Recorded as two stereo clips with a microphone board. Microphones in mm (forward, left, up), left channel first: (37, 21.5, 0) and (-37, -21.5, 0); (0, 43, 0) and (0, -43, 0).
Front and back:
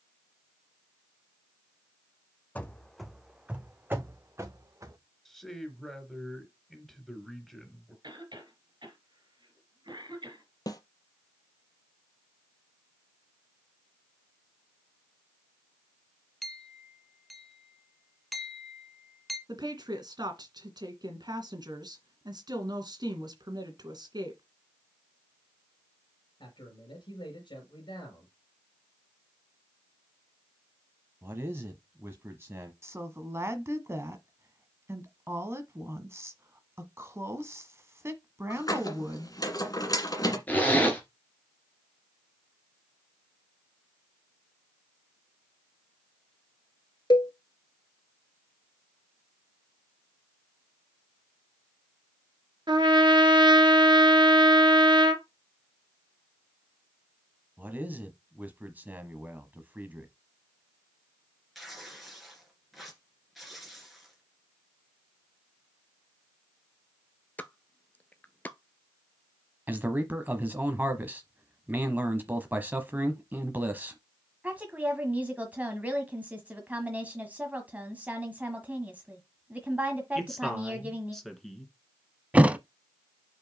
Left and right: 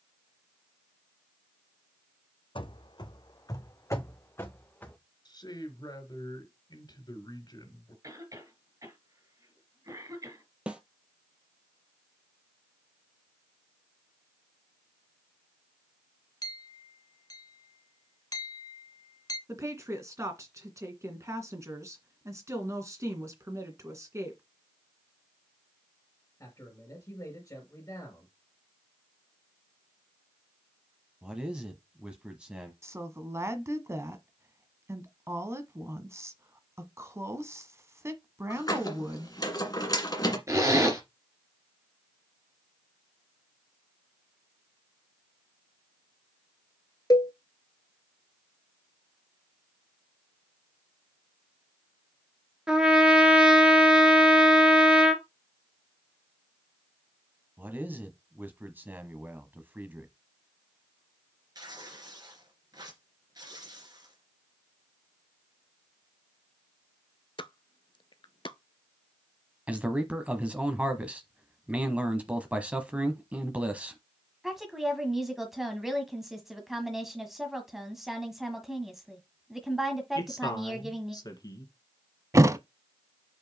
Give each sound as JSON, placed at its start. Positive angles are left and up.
{"t": 2.5, "sound": "running footsteps", "azimuth_deg": 105, "distance_m": 0.8}
{"t": 5.2, "sound": "a man speaking", "azimuth_deg": 115, "distance_m": 3.0}
{"t": 8.0, "sound": "a cough", "azimuth_deg": -135, "distance_m": 3.5}
{"t": 10.7, "sound": "a snare drum", "azimuth_deg": -15, "distance_m": 0.9}
{"t": 16.4, "sound": "a clink", "azimuth_deg": 120, "distance_m": 1.1}
{"t": 19.5, "sound": "a woman speaking", "azimuth_deg": -135, "distance_m": 2.0}
{"t": 26.4, "sound": "a man speaking", "azimuth_deg": 40, "distance_m": 3.0}
{"t": 31.2, "sound": "a man speaking", "azimuth_deg": -155, "distance_m": 1.1}
{"t": 32.8, "sound": "a woman speaking", "azimuth_deg": -120, "distance_m": 1.3}
{"t": 38.5, "sound": "a squeak", "azimuth_deg": 60, "distance_m": 1.8}
{"t": 40.5, "sound": "a zipper", "azimuth_deg": -40, "distance_m": 2.5}
{"t": 47.1, "sound": "a cowbell", "azimuth_deg": 50, "distance_m": 0.8}
{"t": 52.7, "sound": "a trumpet", "azimuth_deg": -170, "distance_m": 1.2}
{"t": 57.6, "sound": "a man speaking", "azimuth_deg": -115, "distance_m": 1.2}
{"t": 61.5, "sound": "tearing paper", "azimuth_deg": -60, "distance_m": 2.5}
{"t": 67.4, "sound": "a pop", "azimuth_deg": 100, "distance_m": 0.6}
{"t": 69.7, "sound": "a man speaking", "azimuth_deg": -135, "distance_m": 1.0}
{"t": 74.4, "sound": "a woman speaking", "azimuth_deg": -170, "distance_m": 1.4}
{"t": 80.2, "sound": "a man speaking", "azimuth_deg": 115, "distance_m": 2.0}
{"t": 82.3, "sound": "a thud", "azimuth_deg": -85, "distance_m": 0.5}